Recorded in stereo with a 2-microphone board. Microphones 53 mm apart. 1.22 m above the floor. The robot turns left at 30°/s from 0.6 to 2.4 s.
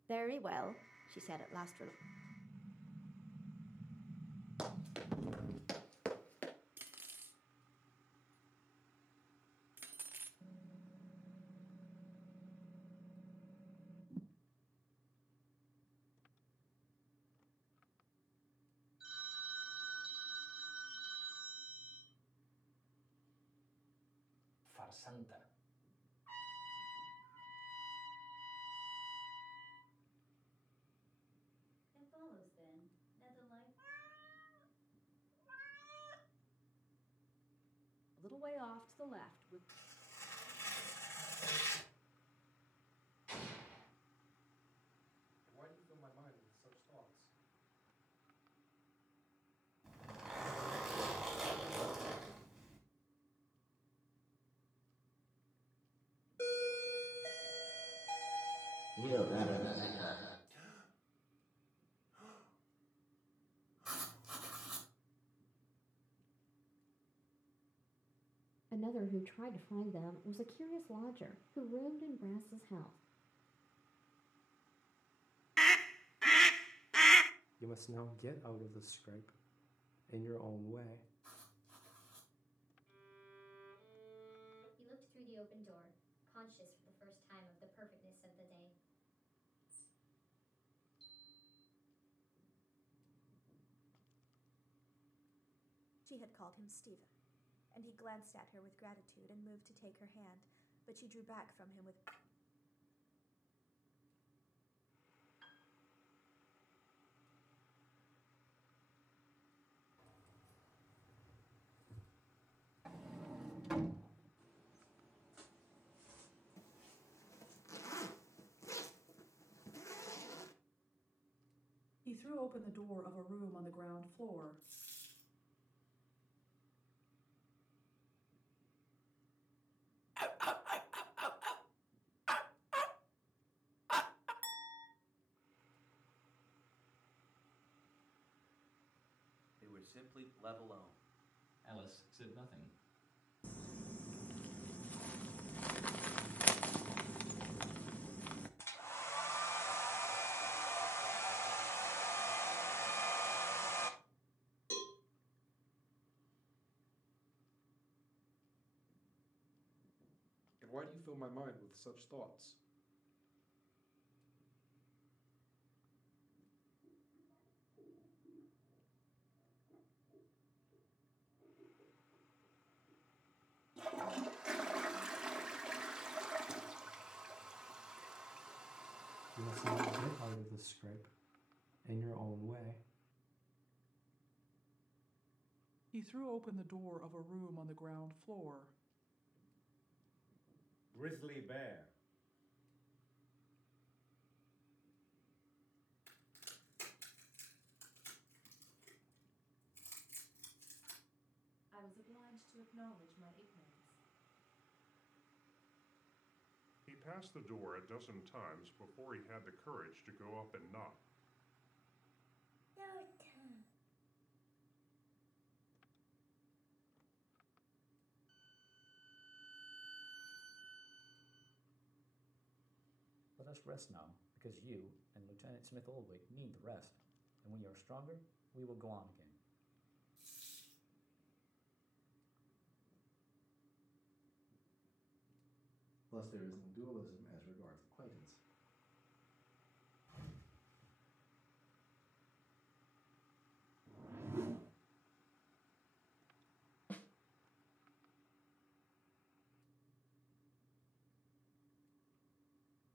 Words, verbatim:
Very well, she said at last. Farsanta. It follows then that the light a little way off to the left with why do you fill my mind with such thoughts? Another who tried to find them was a curious lodger who roomed in Brass's house. You must now get out of the scrape in your own way. He looked through the open door, conscious for the first time of the perfectness of the day. She had called him Stephen, and he glanced at her with gratitude and moved to take her hand, but she drew back from him with... He threw open the door of a room on the ground floor. They were simply let alone. Alice said nothing. Why do you fill my mind with such thoughts? You must not get out of the scrape in your own way. He threw open the door of a room on the ground floor. Grizzly bear. I was obliged to acknowledge my ignorance. He passed the door a dozen times before he had the courage to go up and knock. No time. Let us rest now, because you and Lieutenant Smith Oldwick need the rest, and when you are stronger, we will go on again. Thus there is no dualism as regards acquaintance.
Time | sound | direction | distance
0.1 | a woman speaking | 135° right | 0.6 m
2.0 | an explosion | centre (ahead or behind) | 0.7 m
4.6 | running footsteps | 15° right (ahead or behind) | 2.5 m
6.8 | cutlery clinking | 40° right (ahead or behind) | 0.7 m
10.4 | typing on a keyboard | 50° left (ahead or behind) | 1.7 m
14.1 | a thud | 10° right (ahead or behind) | 0.8 m
19.0 | a phone ringing | centre (ahead or behind) | 3.5 m
24.6 | a man speaking | 15° left (ahead or behind) | 4.5 m
26.3 | a trumpet | 40° left (ahead or behind) | 4.5 m
31.9 | a woman speaking | 10° left (ahead or behind) | 5.5 m
33.8 | a cat meowing | 50° right (ahead or behind) | 1.2 m
38.2 | a woman speaking | 15° left (ahead or behind) | 1.0 m
39.7 | tearing paper | 60° left (ahead or behind) | 3 m
43.3 | an explosion | 20° left (ahead or behind) | 6.5 m
45.5 | a man speaking | 20° left (ahead or behind) | 6 m
49.8 | a zipper | centre (ahead or behind) | 3.5 m
56.4 | a doorbell | 50° left (ahead or behind) | 1.2 m
60.5 | a gasp | 15° left (ahead or behind) | 6 m
63.9 | writing | 5° right (ahead or behind) | 2.5 m
68.7 | a woman speaking | 40° left (ahead or behind) | 0.6 m
75.6 | a scream | 10° left (ahead or behind) | 0.6 m
77.6 | a man speaking | 70° left (ahead or behind) | 0.9 m
81.2 | writing | 15° left (ahead or behind) | 3 m
82.9 | a violin | 15° left (ahead or behind) | 6 m
84.8 | a woman speaking | 25° left (ahead or behind) | 6 m
89.7 | a bird | 25° left (ahead or behind) | 4.5 m
91.0 | a chime | 10° left (ahead or behind) | 4.5 m
96.1 | a woman speaking | 65° left (ahead or behind) | 0.8 m
102.1 | breaking glass | 55° left (ahead or behind) | 1.9 m
105.4 | a piano | 5° left (ahead or behind) | 1.5 m
110.0 | keys jangling | 85° left | 1.8 m
112.8 | a sliding door | 10° right (ahead or behind) | 1.2 m
114.4 | footsteps | centre (ahead or behind) | 6.5 m
116.6 | a zipper | 75° left (ahead or behind) | 0.6 m
122.0 | a woman speaking | 45° left (ahead or behind) | 2.5 m
124.6 | a dropped coin | 40° left (ahead or behind) | 2.5 m
130.2 | a dog barking | 10° left (ahead or behind) | 0.7 m
134.4 | a clink | 40° left (ahead or behind) | 1.4 m
139.6 | a man speaking | 35° right (ahead or behind) | 1.4 m
141.6 | a man speaking | centre (ahead or behind) | 3.5 m
143.4 | crumpling | 30° left (ahead or behind) | 0.7 m
148.6 | a hair dryer | 55° left (ahead or behind) | 0.8 m
154.7 | a cowbell | 45° left (ahead or behind) | 1.5 m
160.6 | a man speaking | 15° left (ahead or behind) | 1.5 m
166.8 | boiling | 25° left (ahead or behind) | 5.5 m
173.8 | a toilet flushing | 15° right (ahead or behind) | 0.6 m
179.4 | a man speaking | 60° right (ahead or behind) | 1.1 m
185.9 | a woman speaking | 20° right (ahead or behind) | 0.7 m
190.9 | a man speaking | 25° left (ahead or behind) | 1.8 m
196.1 | a crack | 45° left (ahead or behind) | 4.5 m
201.7 | a woman speaking | 10° right (ahead or behind) | 3.5 m
206.9 | a man speaking | centre (ahead or behind) | 0.8 m
212.8 | a child speaking | 50° right (ahead or behind) | 1.0 m
218.3 | a violin | 10° left (ahead or behind) | 0.9 m
223.4 | a man speaking | 75° right (ahead or behind) | 0.9 m
230.2 | a dropped coin | 5° left (ahead or behind) | 5.5 m
236.1 | a man speaking | 55° left (ahead or behind) | 1.7 m
240.1 | a thud | 45° left (ahead or behind) | 2.5 m
243.9 | a whoosh | 50° right (ahead or behind) | 0.7 m
246.9 | a snare drum | 30° left (ahead or behind) | 0.6 m